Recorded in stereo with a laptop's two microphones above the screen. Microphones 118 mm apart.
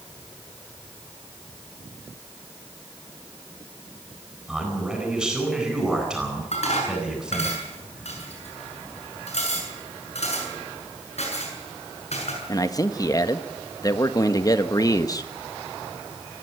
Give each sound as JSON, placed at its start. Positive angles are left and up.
{"t": 4.5, "sound": "a man speaking", "side_deg": -5, "distance_m": 9.0}
{"t": 6.5, "sound": "dishes clattering", "side_deg": 65, "distance_m": 7.0}
{"t": 12.5, "sound": "a man speaking", "side_deg": 30, "distance_m": 1.4}